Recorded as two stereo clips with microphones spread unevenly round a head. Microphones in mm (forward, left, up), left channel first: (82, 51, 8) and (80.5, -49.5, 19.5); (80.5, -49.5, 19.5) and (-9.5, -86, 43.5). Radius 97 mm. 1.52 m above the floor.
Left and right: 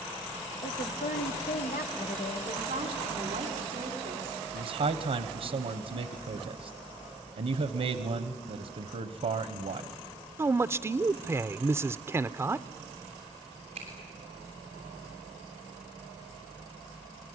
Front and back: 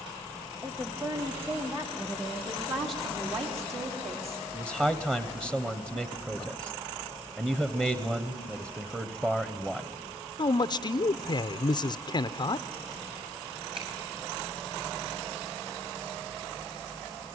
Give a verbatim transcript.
As the fern thinned out a little, it flashed a white, scary face. It is high time for someone to make a protest, and you have made one that has been heard far and wide. How much do you pay, Missus Kennicott?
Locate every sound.
0.6 s a woman speaking: 125° left, 0.9 m
2.5 s a woman speaking: 135° right, 4 m
4.5 s a man speaking: 80° right, 1.2 m
10.4 s a man speaking: 30° right, 0.6 m
13.8 s a finger snap: 135° right, 7.5 m